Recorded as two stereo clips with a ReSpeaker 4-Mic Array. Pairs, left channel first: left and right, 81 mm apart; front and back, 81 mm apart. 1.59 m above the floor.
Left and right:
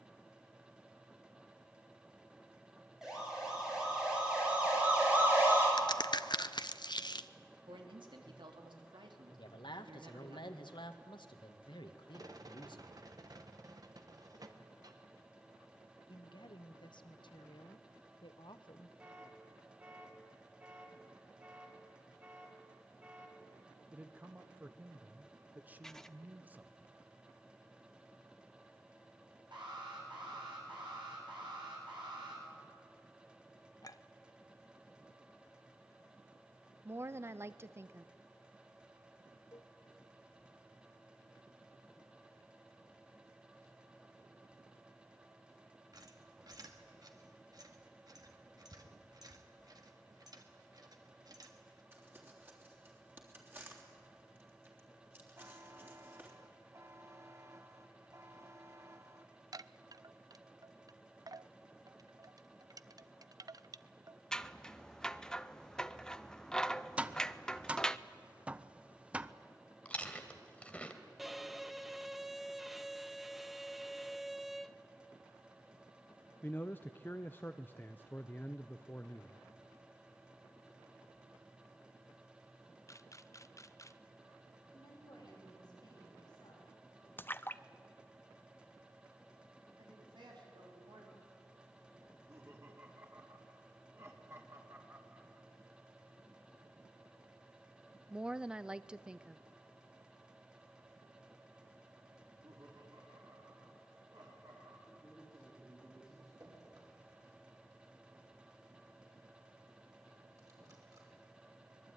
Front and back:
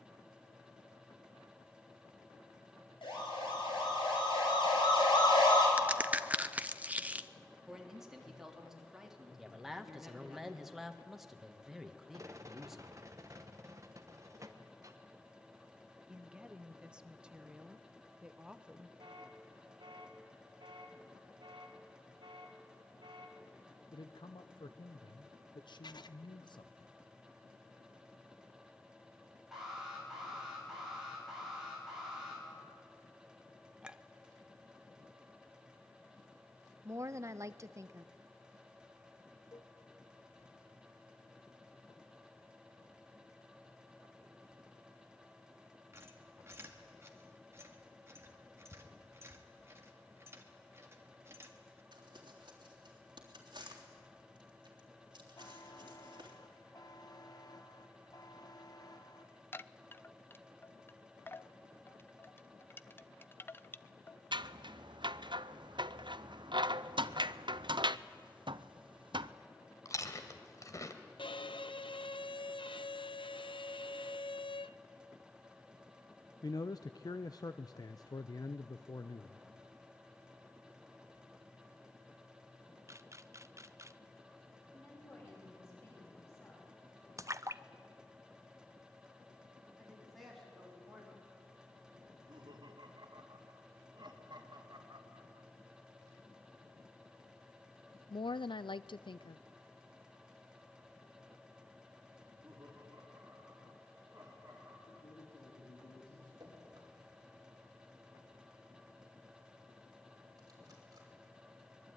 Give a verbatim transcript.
For an instant, he felt almost frightened. He ever laughed as a real man? His laugh must have been very clear and musical. In getting this material, they often it had come up for him then that she knew something. More than I like to think of. We noticed a curious circumstance toward the end of the forenoon. More than I like to think of.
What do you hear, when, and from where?
3.0 s a siren: 10° right, 9.5 m; by 5.7 s 25° right, 7.5 m
5.8 s a crack: 110° left, 0.7 m
7.7 s a man speaking: 95° right, 3 m
9.4 s a man speaking: 95° left, 1.7 m
12.1 s a rattle: 130° right, 1.5 m
16.1 s a woman speaking: 100° left, 1.1 m
19.0 s an alarm: 155° right, 3.5 m
23.9 s a man speaking: 20° right, 1.2 m
25.8 s writing: 5° left, 0.6 m
29.5 s an alarm: 95° right, 8.5 m
33.8 s a clink: 105° left, 0.7 m
36.9 s a woman speaking: 140° right, 0.8 m
39.5 s a cowbell: 45° left, 0.8 m
45.9 s a squeak: 120° right, 2.0 m
51.9 s crumpling: 155° right, 3.5 m
55.4 s a buzzer: 35° right, 1.1 m
59.5 s a chime: 60° right, 0.5 m
64.3 s scissors: 170° left, 0.6 m
67.0 s tapping: 165° right, 0.6 m
69.8 s chewing: 25° left, 1.8 m
71.2 s a violin: 5° right, 0.7 m
76.4 s a man speaking: 30° left, 0.6 m
82.9 s a camera shutter: 130° left, 0.6 m
84.7 s a woman speaking: 60° left, 8.5 m
87.2 s a splash: 145° left, 0.6 m
89.8 s a woman speaking: 90° right, 4 m
92.0 s laughter: 150° right, 3 m
98.1 s a woman speaking: 10° right, 0.6 m
102.2 s laughter: 120° right, 4.5 m
104.8 s a man speaking: 10° right, 4.5 m
106.4 s dripping: 135° right, 5.5 m